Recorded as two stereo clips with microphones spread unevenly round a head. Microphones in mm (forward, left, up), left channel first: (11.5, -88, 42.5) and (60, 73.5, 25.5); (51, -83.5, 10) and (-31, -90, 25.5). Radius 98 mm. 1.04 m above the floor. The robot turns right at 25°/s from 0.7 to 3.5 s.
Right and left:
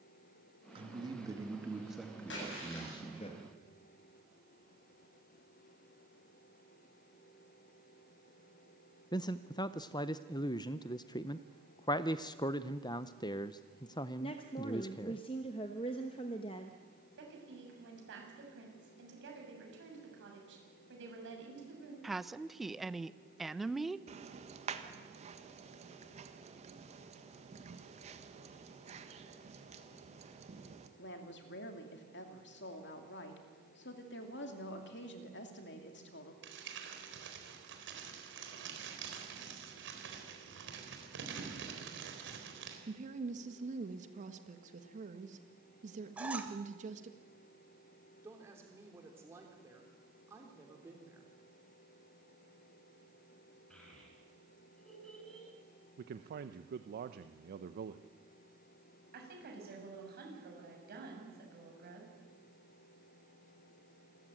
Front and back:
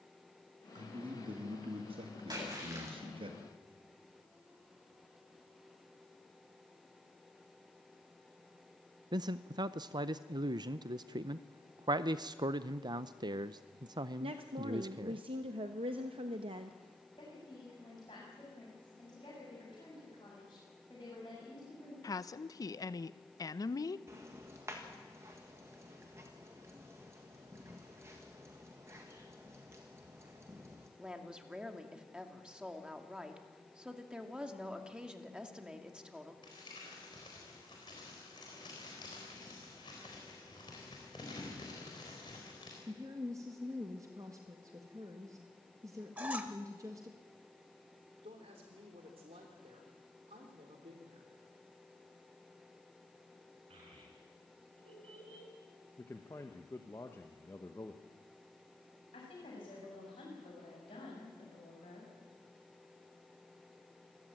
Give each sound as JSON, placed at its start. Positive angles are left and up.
{"t": 0.8, "sound": "a man speaking", "azimuth_deg": 130, "distance_m": 2.0}
{"t": 2.3, "sound": "a splash", "azimuth_deg": -140, "distance_m": 8.5}
{"t": 9.1, "sound": "a man speaking", "azimuth_deg": -170, "distance_m": 0.6}
{"t": 14.2, "sound": "a woman speaking", "azimuth_deg": -170, "distance_m": 1.0}
{"t": 17.2, "sound": "a woman speaking", "azimuth_deg": 65, "distance_m": 7.0}
{"t": 22.0, "sound": "a woman speaking", "azimuth_deg": -10, "distance_m": 0.8}
{"t": 24.1, "sound": "ticking", "azimuth_deg": 115, "distance_m": 1.4}
{"t": 31.0, "sound": "a woman speaking", "azimuth_deg": -95, "distance_m": 2.5}
{"t": 36.4, "sound": "crumpling", "azimuth_deg": 70, "distance_m": 4.0}
{"t": 42.9, "sound": "a woman speaking", "azimuth_deg": 115, "distance_m": 1.6}
{"t": 46.2, "sound": "a squeak", "azimuth_deg": 160, "distance_m": 0.8}
{"t": 48.2, "sound": "a woman speaking", "azimuth_deg": 150, "distance_m": 3.5}
{"t": 53.7, "sound": "a child speaking", "azimuth_deg": 165, "distance_m": 7.5}
{"t": 56.0, "sound": "a man speaking", "azimuth_deg": 65, "distance_m": 0.8}
{"t": 59.1, "sound": "a woman speaking", "azimuth_deg": 45, "distance_m": 7.5}